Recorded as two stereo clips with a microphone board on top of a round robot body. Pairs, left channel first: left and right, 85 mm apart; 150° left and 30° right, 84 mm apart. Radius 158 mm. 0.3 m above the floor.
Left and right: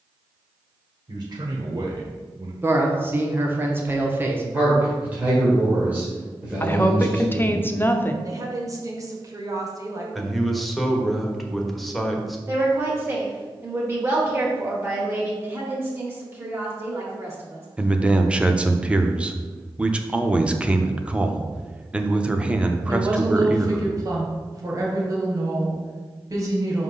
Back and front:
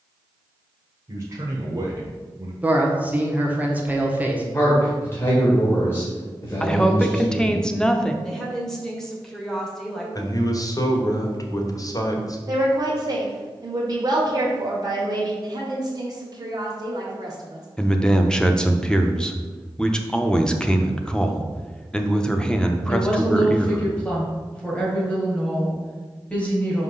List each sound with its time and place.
1.1 s a man speaking: 70° right, 1.5 m
2.6 s a man speaking: 75° right, 1.5 m
4.5 s a man speaking: 155° right, 2 m
6.6 s a woman speaking: 80° left, 0.9 m
8.2 s a woman speaking: 130° right, 1.8 m
10.2 s a man speaking: straight behind, 1.4 m
12.5 s a woman speaking: 40° right, 1.6 m
15.4 s a woman speaking: 40° right, 1.9 m
17.8 s a man speaking: 145° right, 0.9 m
22.9 s a woman speaking: 135° right, 2 m